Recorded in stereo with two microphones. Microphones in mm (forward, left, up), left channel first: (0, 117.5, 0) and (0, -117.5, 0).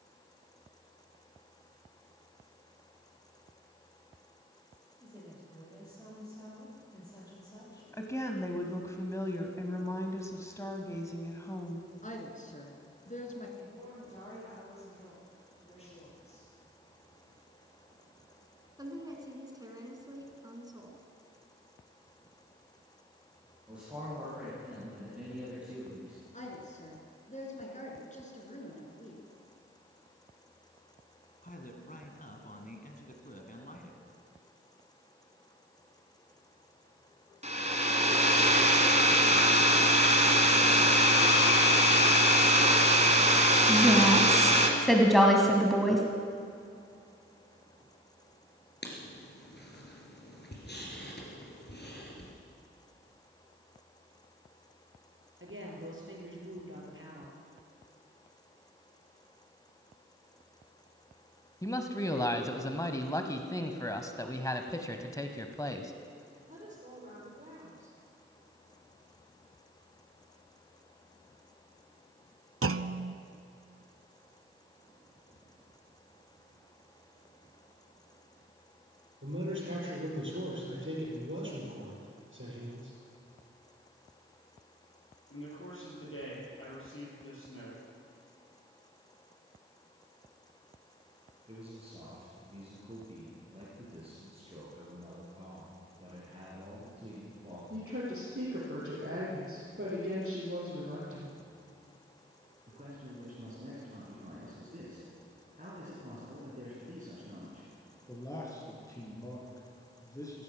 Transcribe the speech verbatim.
Again, they would look familiar and remind us of stargazing at home. A warm, dark house at home, for sure. Something that seems tyrannously unsolved. Was far more frank then than in any other two weeks. Idle, sir. There's my garden, just a ruin on a wheel. Pile it right up on the edge of the cliff and light it. Yes, said the jolliest of the boys. Again, those figures moved on the panel. You must realize it was a mighty lucky thing for us that we had a pitcher to take your place. Let us go around the grounds. The motor's captured with his horse. I take it he was recalled, said Haynes. In the course of the day, I received this note. It was a soft, musical beat, like the distant stroke of another poem, but it had all the pleading quality. He tried to speak of her to Agnes, but again she was reluctant. The question which must next haunt your minds is this. How is it possible that there should be such knowledge? The last fifteen months, this was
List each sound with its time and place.
5.0 s a woman speaking: 15° left (ahead or behind), 6.5 m
7.9 s a woman speaking: 15° left (ahead or behind), 1.3 m
12.0 s a woman speaking: 30° left (ahead or behind), 2 m
13.6 s a woman speaking: 25° left (ahead or behind), 5.5 m
18.8 s a woman speaking: 15° right (ahead or behind), 2.5 m
23.7 s a man speaking: 5° right (ahead or behind), 7 m
26.3 s a woman speaking: 30° left (ahead or behind), 3 m
31.4 s a man speaking: 35° left (ahead or behind), 1.9 m
37.4 s a hair dryer: 30° right (ahead or behind), 1.6 m
43.7 s a woman speaking: centre (ahead or behind), 1.2 m
48.8 s writing: 45° left (ahead or behind), 3 m
55.4 s a woman speaking: 55° right (ahead or behind), 4 m
61.6 s a man speaking: 15° left (ahead or behind), 1.0 m
66.5 s a woman speaking: 30° right (ahead or behind), 6 m
72.6 s a clunk: 65° right (ahead or behind), 0.5 m
79.2 s a man speaking: 55° right (ahead or behind), 5.5 m
85.3 s a man speaking: 60° left (ahead or behind), 6.5 m
91.5 s a man speaking: 25° right (ahead or behind), 4 m
97.7 s a woman speaking: 50° right (ahead or behind), 4.5 m
102.7 s a man speaking: 35° right (ahead or behind), 3 m
108.1 s a man speaking: 15° left (ahead or behind), 3.5 m